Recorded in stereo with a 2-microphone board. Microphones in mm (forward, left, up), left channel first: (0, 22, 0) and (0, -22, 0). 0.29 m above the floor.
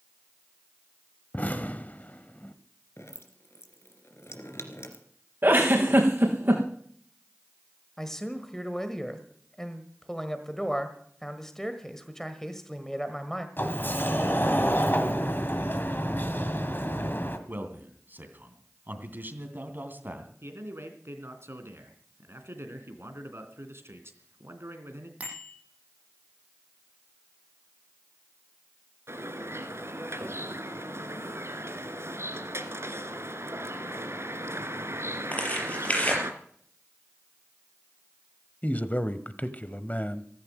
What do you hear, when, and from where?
1.3 s an explosion: 40° left (ahead or behind), 1.0 m
3.0 s dripping: 80° left, 2.5 m
5.4 s a giggle: 50° right (ahead or behind), 4 m
8.0 s a man speaking: 10° left (ahead or behind), 1.4 m
13.6 s a sliding door: 50° left (ahead or behind), 1.9 m
17.5 s a man speaking: 45° right (ahead or behind), 2.5 m
20.4 s a man speaking: 70° right (ahead or behind), 2.5 m
25.2 s a bicycle bell: 30° right (ahead or behind), 8 m
29.1 s a bird: 75° right (ahead or behind), 1.7 m
35.3 s tearing paper: 30° left (ahead or behind), 4.5 m
38.6 s a man speaking: 35° left (ahead or behind), 1.1 m